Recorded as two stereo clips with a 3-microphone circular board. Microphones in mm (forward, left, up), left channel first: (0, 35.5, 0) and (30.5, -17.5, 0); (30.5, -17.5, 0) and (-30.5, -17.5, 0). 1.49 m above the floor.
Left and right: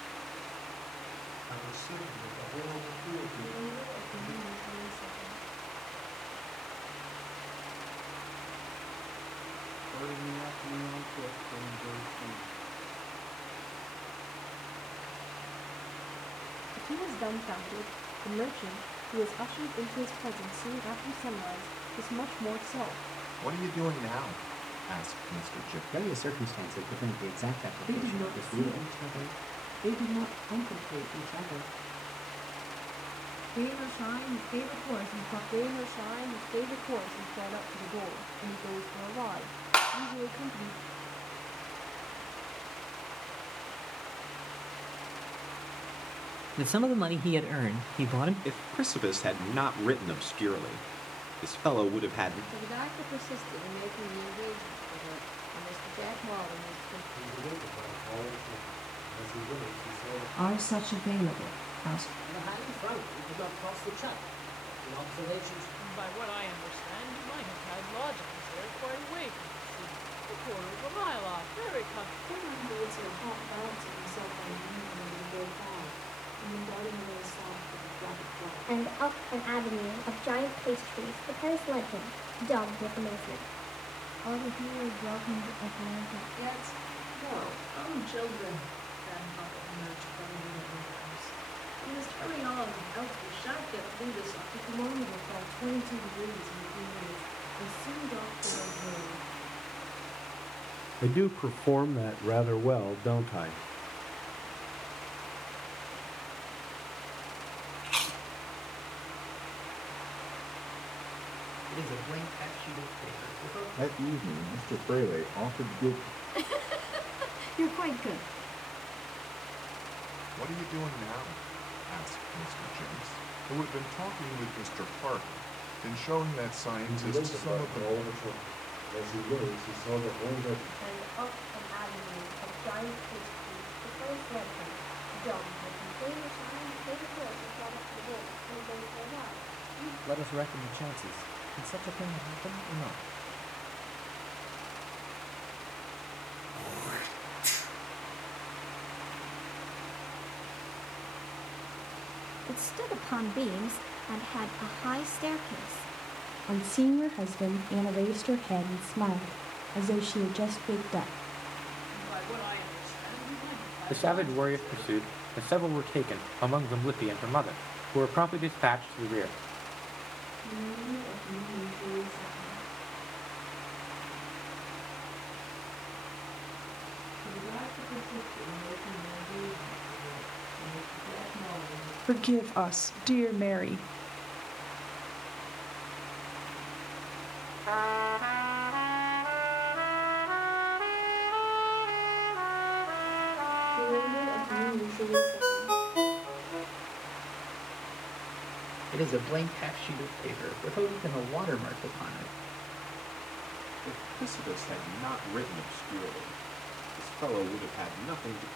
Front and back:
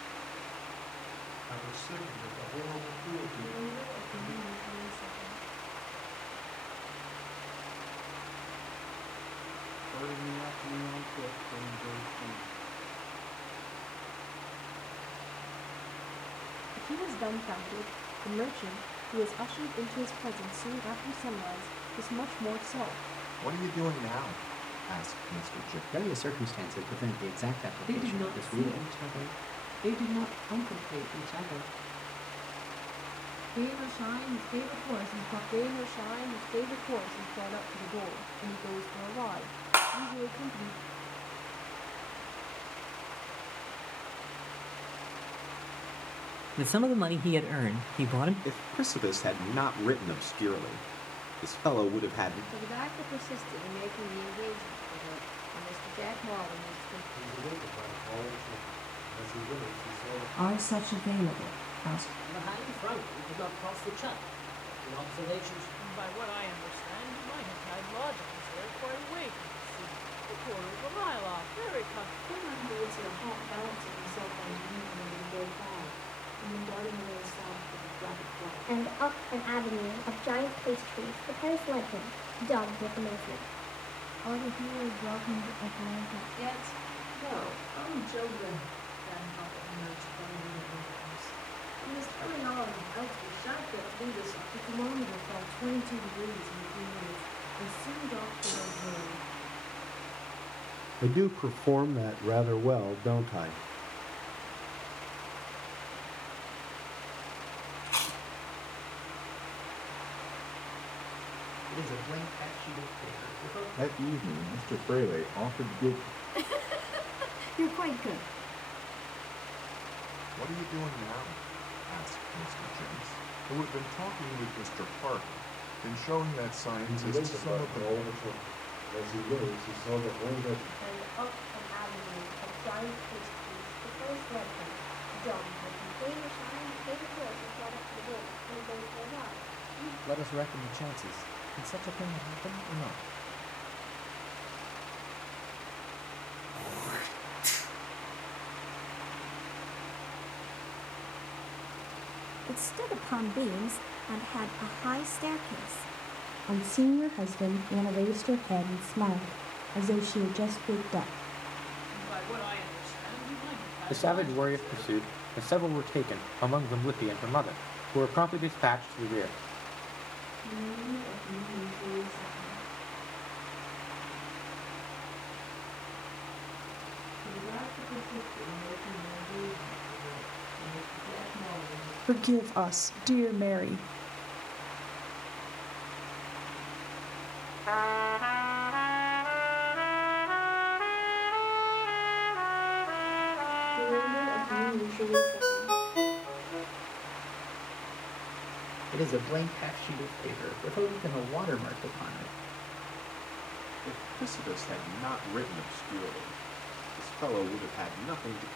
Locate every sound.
1.5 s a man speaking: 55° right, 5.5 m; by 4.3 s 40° right, 4 m
3.3 s a woman speaking: 45° right, 8.5 m
9.9 s a man speaking: 25° right, 1.4 m
16.8 s a woman speaking: 100° right, 1.5 m
23.4 s a man speaking: 20° left, 1.4 m
25.9 s a man speaking: 95° right, 1.4 m
27.9 s a woman speaking: 100° right, 1.7 m
33.5 s a woman speaking: 175° left, 1.5 m
35.5 s a woman speaking: 25° right, 0.8 m
39.7 s a clap: straight behind, 0.7 m
46.6 s a man speaking: 125° right, 0.7 m
48.5 s a man speaking: 20° left, 0.8 m
52.5 s a woman speaking: 45° right, 2 m
57.1 s a man speaking: 15° right, 9.5 m
60.4 s a woman speaking: 35° left, 1.7 m
62.2 s a man speaking: 35° right, 7.5 m
65.8 s a woman speaking: 50° left, 0.7 m
72.3 s a woman speaking: 75° right, 4 m
78.7 s a woman speaking: 25° left, 1.2 m
84.2 s a woman speaking: 70° right, 1.7 m
86.4 s a woman speaking: 75° right, 4.5 m
87.7 s a woman speaking: 15° left, 5.5 m
94.5 s a woman speaking: 45° right, 6.5 m
98.4 s a chime: 80° right, 4.5 m
101.0 s a man speaking: 175° left, 0.6 m
107.8 s chewing: 20° left, 3 m
111.7 s a man speaking: straight ahead, 3 m
113.8 s a man speaking: 70° right, 1.2 m
116.1 s a giggle: 45° left, 1.4 m
120.4 s a man speaking: 25° left, 1.2 m
126.8 s a man speaking: 65° right, 4 m
130.8 s a woman speaking: straight ahead, 7 m
136.0 s a woman speaking: 80° right, 3.5 m
140.1 s a man speaking: 15° right, 0.9 m
146.6 s throat clearing: 25° right, 8 m
152.5 s a woman speaking: 130° right, 0.9 m
156.5 s a woman speaking: 145° right, 0.6 m
161.9 s a woman speaking: 45° right, 5 m
163.9 s a man speaking: straight ahead, 0.9 m
170.4 s a woman speaking: 20° right, 9.5 m
177.2 s a woman speaking: 10° left, 8 m
182.1 s a woman speaking: 165° right, 0.6 m
187.7 s a trumpet: 65° right, 1.6 m
193.7 s a woman speaking: 75° right, 4.5 m
195.1 s a ringtone: 40° right, 1.0 m
198.9 s a man speaking: 15° left, 1.9 m
203.8 s a man speaking: 30° right, 2.5 m